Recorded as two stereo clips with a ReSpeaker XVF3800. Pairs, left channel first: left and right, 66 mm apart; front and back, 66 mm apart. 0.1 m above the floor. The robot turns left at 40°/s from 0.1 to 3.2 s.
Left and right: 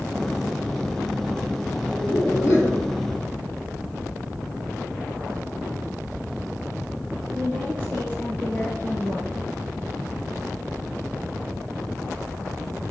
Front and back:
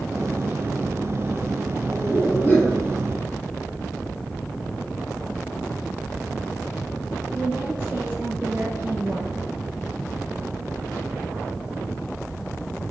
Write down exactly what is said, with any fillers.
United States and Beer in York.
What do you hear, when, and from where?
1.9 s laughter: 85° left, 3.5 m; by 2.9 s 45° left, 3.5 m
7.3 s a woman speaking: 135° left, 2 m